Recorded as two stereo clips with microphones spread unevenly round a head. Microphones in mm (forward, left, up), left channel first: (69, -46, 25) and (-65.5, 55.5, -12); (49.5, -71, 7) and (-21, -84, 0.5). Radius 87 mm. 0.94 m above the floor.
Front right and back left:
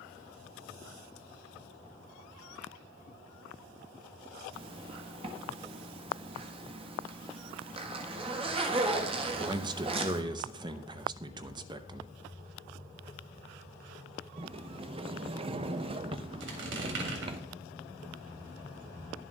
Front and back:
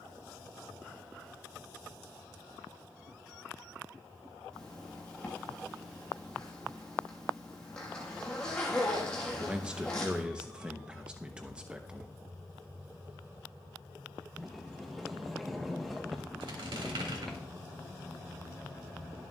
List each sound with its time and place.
4.5 s a zipper: 95° left, 1.4 m
9.2 s a man speaking: 125° left, 0.8 m
14.4 s a sliding door: 105° left, 0.6 m
16.4 s a squeak: 165° left, 3 m